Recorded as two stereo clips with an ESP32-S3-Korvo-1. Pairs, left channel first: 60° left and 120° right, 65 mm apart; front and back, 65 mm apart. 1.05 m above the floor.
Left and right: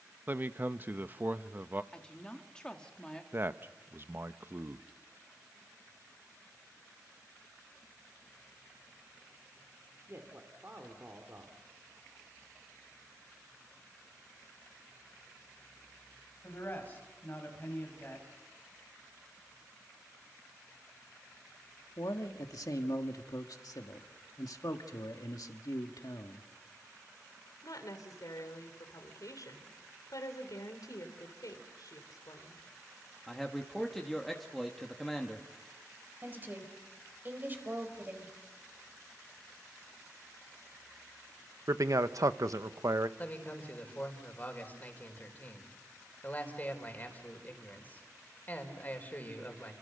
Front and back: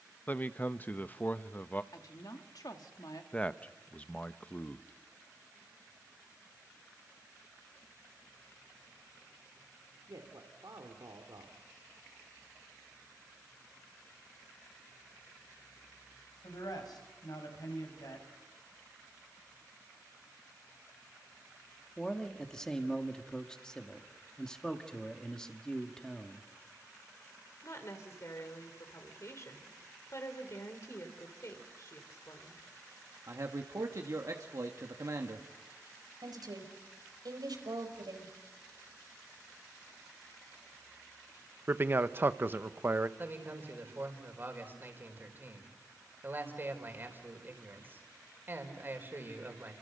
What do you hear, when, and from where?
0.3 s a man speaking: 65° right, 0.8 m
1.9 s a woman speaking: 15° right, 2 m
3.3 s a man speaking: 70° right, 0.8 m
10.1 s a man speaking: 170° right, 2.5 m
16.4 s a man speaking: straight ahead, 6 m
22.0 s a man speaking: 80° left, 1.8 m
27.6 s a woman speaking: 40° left, 3.5 m
33.3 s a man speaking: 145° left, 1.7 m
36.2 s a woman speaking: straight behind, 4.5 m
41.7 s a man speaking: 130° right, 0.9 m
43.2 s a man speaking: 120° left, 4 m